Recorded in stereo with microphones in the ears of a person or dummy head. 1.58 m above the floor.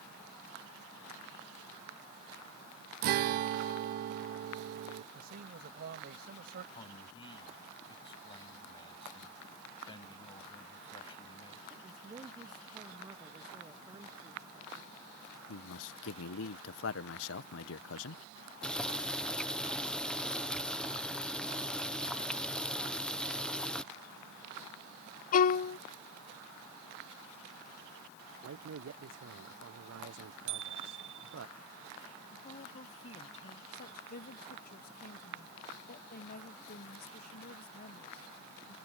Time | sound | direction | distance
3.0 | a guitar | 50° right (ahead or behind) | ?
5.1 | a man speaking | 55° right (ahead or behind) | ?
6.8 | a man speaking | 25° left (ahead or behind) | ?
11.7 | a woman speaking | 25° right (ahead or behind) | ?
15.5 | a man speaking | 75° left (ahead or behind) | ?
18.6 | boiling | 10° left (ahead or behind) | ?
25.3 | a violin | 50° left (ahead or behind) | ?
28.4 | a man speaking | 75° right (ahead or behind) | ?
30.5 | a bicycle bell | 70° right (ahead or behind) | ?
32.3 | a woman speaking | 35° left (ahead or behind) | ?
33.7 | a woman speaking | 45° left (ahead or behind) | ?